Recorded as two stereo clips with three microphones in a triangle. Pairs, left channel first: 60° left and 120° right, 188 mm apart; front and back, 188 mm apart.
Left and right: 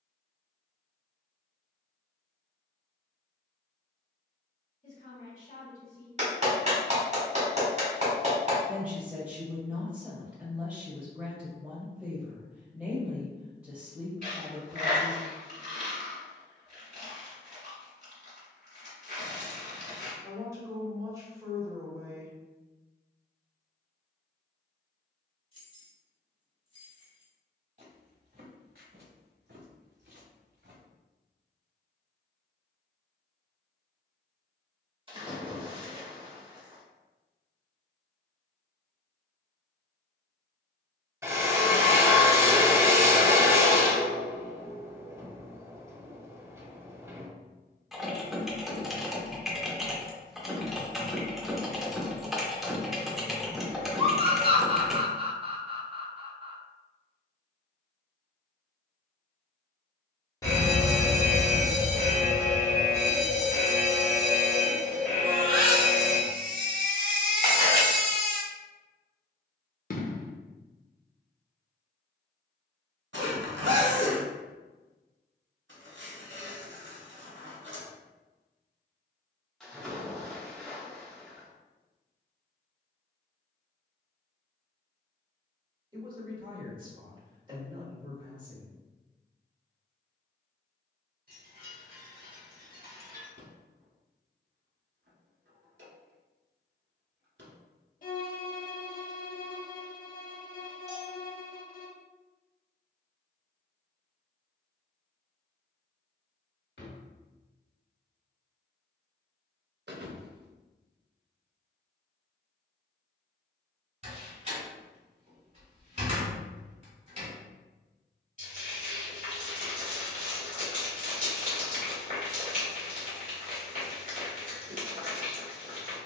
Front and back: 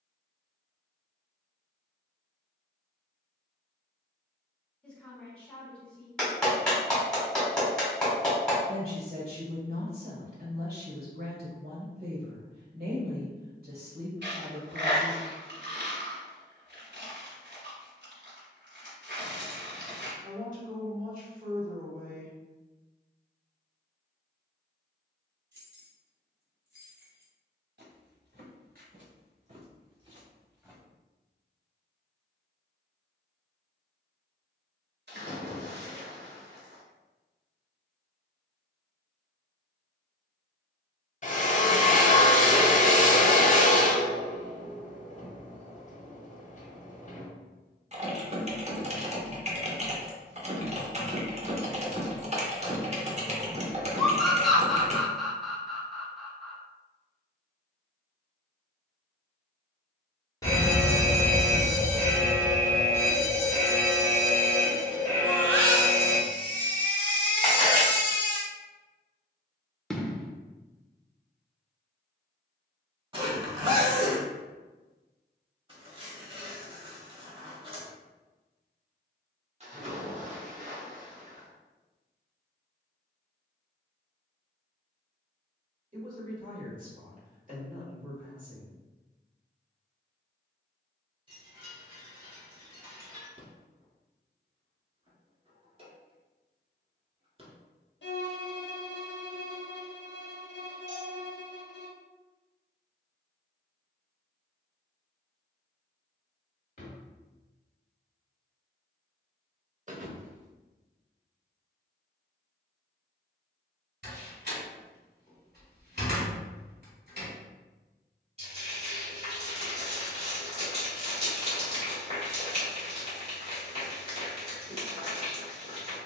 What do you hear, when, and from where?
4.8 s a woman speaking: 85° left, 1.7 m
6.2 s a clap: 85° right, 1.3 m
8.7 s a woman speaking: 165° left, 1.4 m
14.2 s a dropped coin: 165° right, 1.4 m
20.2 s a woman speaking: 175° left, 1.7 m
25.5 s keys jangling: 175° right, 1.8 m
27.8 s footsteps: 165° right, 1.9 m; by 30.8 s 100° right, 1.4 m
35.1 s a splash: straight behind, 0.9 m
41.2 s a drill: 45° right, 0.7 m
47.9 s typing on a keyboard: 150° left, 0.7 m
54.0 s a scream: 90° right, 0.7 m
60.4 s a fire alarm: 35° left, 1.8 m
65.2 s a baby crying: 80° right, 0.8 m
67.4 s a camera shutter: 135° right, 1.6 m
69.9 s an explosion: 85° left, 0.5 m
73.1 s a zipper: 120° right, 0.9 m
79.6 s a splash: 145° left, 1.2 m
85.9 s a man speaking: 170° right, 1.8 m
91.3 s a chime: 125° right, 1.8 m
93.4 s a rattle: 125° right, 1.2 m
98.0 s a violin: 15° left, 0.6 m
100.9 s a bell: 170° left, 0.9 m
106.8 s a drawer: 45° left, 1.2 m
109.9 s a thud: 135° right, 0.6 m
114.0 s a door slam: 170° right, 1.9 m
118.4 s frying: 135° right, 1.6 m